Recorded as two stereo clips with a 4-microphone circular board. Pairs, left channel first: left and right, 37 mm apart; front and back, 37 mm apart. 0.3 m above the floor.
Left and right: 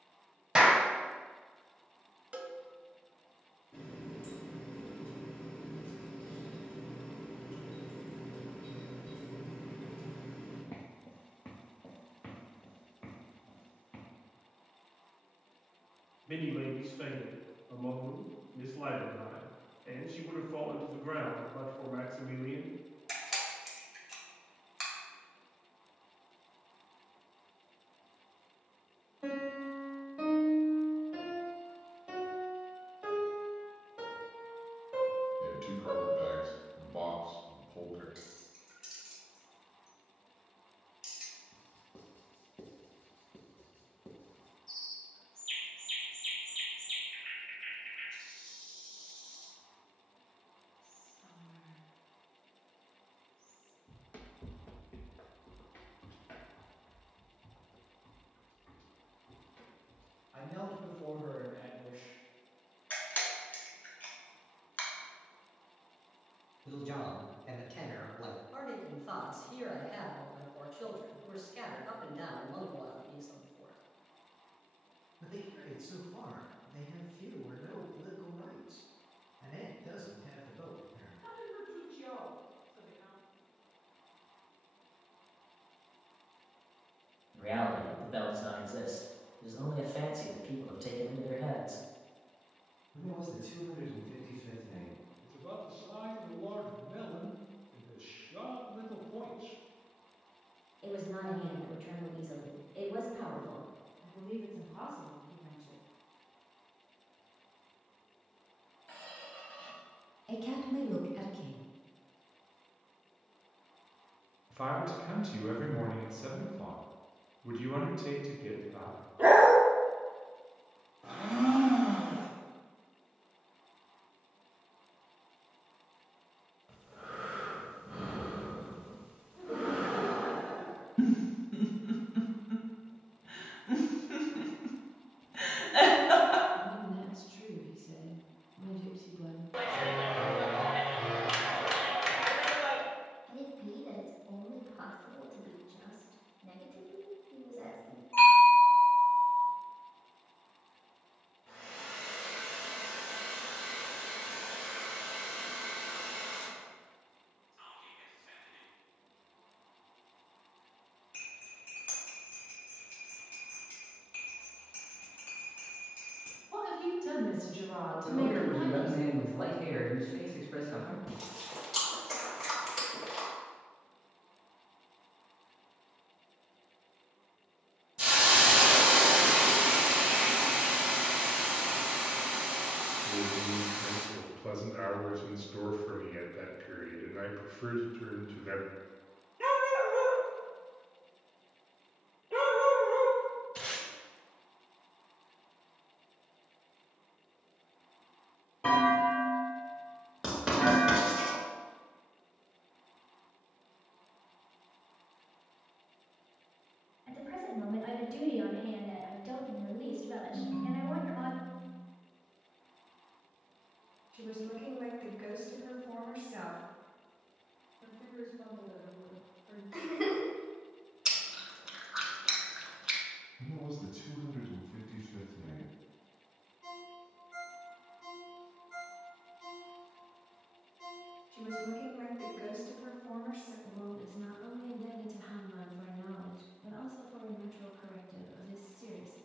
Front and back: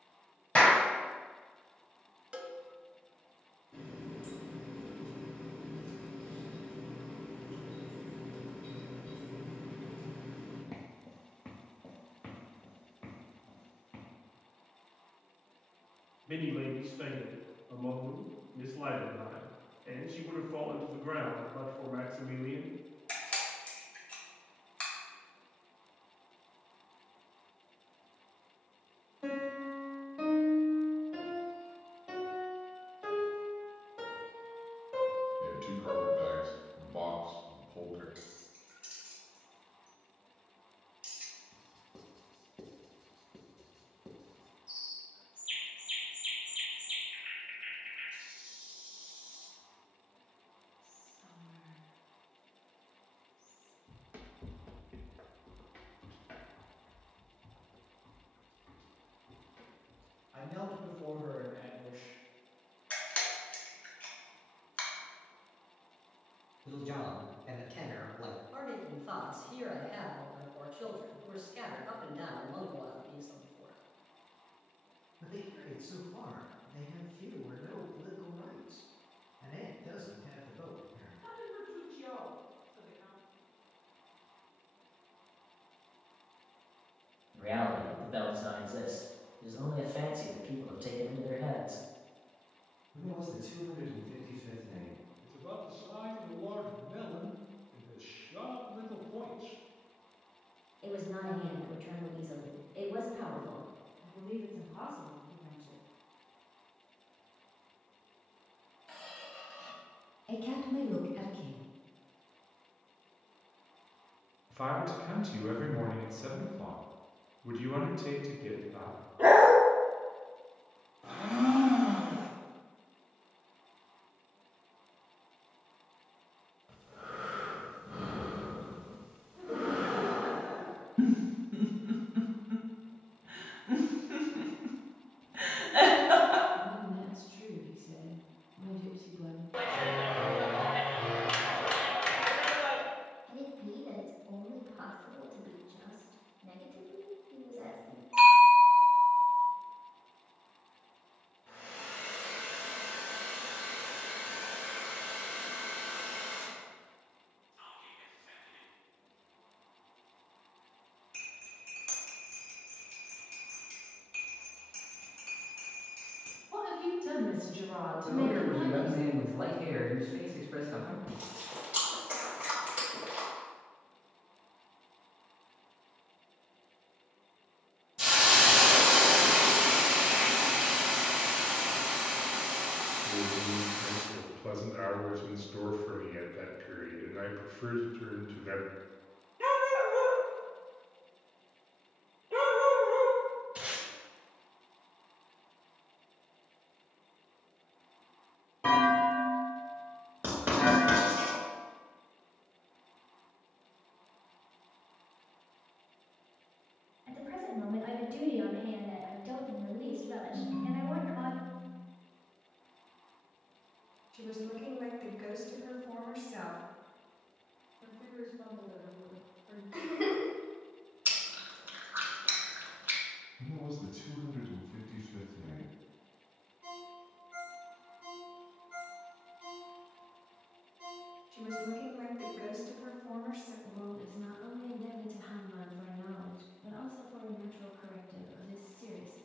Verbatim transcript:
Many ladies fainted, among them Miss Liebenheim, and she would have fallen to the ground but for Maximilian. He had two carpet bags, a box, and a pole pick. I knelt before her in anguish. Little John and the tenor of life. Heartache and thoughts, here I have of my poor children, who were scattered up and down among the wild beasts of the forest. But they carried so far. They have few or no political rights. And Aunt doesn't have the vote, apparently. Captain Bertuccio, said the Count. In reality, the bell does not exist. It is only a fancy that people have taken into their heads. When was the two hundred fifty-fifth name? It's about the size of a large melon and has sharp little points. It was not a hand that would tremble easily. It was powerful. I believe it's impossible, he meant it. A cat may look at a king. If I were to come to you every morning at seven o'clock, would you undertake to get it back? Even that's true, he said. My gypsy blood. Can it be that it's only possible to be just negatively? He was asking. What have you done, Mister Gerard, to the make owner was a young man with light hair whose face expressed a heart. There were many types of pleasant hours in store for me at that period, and I prefer to turn to them. At the present moment, I have a duty on hand that I don't in the least relish, and I want your mod... She was looking like the ghost of her former self. Her fingers fumbled everywhere. Her... When was the two hundred fifty-fifth name? She was looking like the ghost of her former self. The world is not only indebted to Hanuman for knowledge, but also for a natural corrective of this serious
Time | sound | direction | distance
0.6 | a clap | 35° right | 0.9 m
2.3 | a cowbell | 130° right | 0.5 m
3.7 | a running tap | 60° left | 2.0 m
10.7 | footsteps | 85° left | 1.0 m
16.3 | a man speaking | 160° left | 1.4 m
23.1 | a camera shutter | 10° left | 1.2 m
29.2 | a piano | 130° right | 1.0 m
35.4 | a man speaking | 150° right | 1.0 m
38.1 | keys jangling | 150° right | 0.9 m
41.5 | writing | 100° left | 0.6 m
44.7 | a bird | 155° left | 1.1 m
50.8 | whispering | 50° left | 0.9 m
53.9 | running footsteps | 150° left | 0.8 m
60.3 | a man speaking | 125° right | 1.1 m
62.9 | a camera shutter | 55° left | 1.0 m
66.7 | a man speaking | 35° left | 1.1 m
68.5 | a man speaking | 175° left | 0.9 m
75.2 | a man speaking | 10° right | 1.1 m
81.2 | a woman speaking | 70° left | 1.9 m
87.3 | a man speaking | 175° right | 1.7 m
92.9 | a man speaking | 80° left | 1.9 m
95.2 | a man speaking | 115° right | 0.9 m
100.8 | a woman speaking | 150° right | 1.4 m
104.0 | a woman speaking | 10° left | 1.3 m
108.9 | a squeak | 75° left | 1.1 m
110.3 | a woman speaking | straight ahead | 1.1 m
114.5 | a man speaking | 120° right | 0.9 m
119.2 | a dog barking | 140° right | 1.1 m
121.0 | a blender | 140° right | 0.8 m
126.7 | breathing | 140° right | 1.1 m
129.4 | laughter | 105° left | 0.8 m
131.0 | a giggle | 160° left | 0.7 m
136.6 | a woman speaking | 20° left | 1.9 m
139.5 | a clap | 5° right | 0.7 m
143.3 | a woman speaking | 155° right | 1.4 m
148.1 | a bell | 110° left | 1.0 m
151.5 | a hair dryer | 35° left | 1.8 m
157.5 | whispering | 5° left | 1.1 m
161.1 | cutlery clinking | 70° left | 1.7 m
166.5 | a woman speaking | 145° right | 1.9 m
168.0 | a man speaking | 145° left | 1.8 m
171.1 | chewing | 175° right | 1.6 m
178.0 | a hiss | 115° right | 1.5 m
183.1 | a man speaking | 60° right | 0.9 m
189.4 | a dog barking | 150° right | 1.2 m
193.6 | tape being pulled | 140° left | 0.9 m
198.6 | a clunk | 50° left | 1.8 m
200.2 | writing | 165° right | 1.4 m
207.1 | a woman speaking | 150° right | 1.7 m
210.3 | a ringtone | 105° left | 1.4 m
214.1 | a woman speaking | 85° right | 1.1 m
217.8 | a woman speaking | 25° left | 1.3 m
219.7 | a giggle | 165° right | 1.4 m
221.1 | chewing | 160° right | 0.7 m
223.4 | a man speaking | 45° right | 1.4 m
226.6 | a ringtone | straight behind | 1.9 m
231.3 | a woman speaking | 90° left | 1.7 m
233.6 | a woman speaking | 5° right | 1.3 m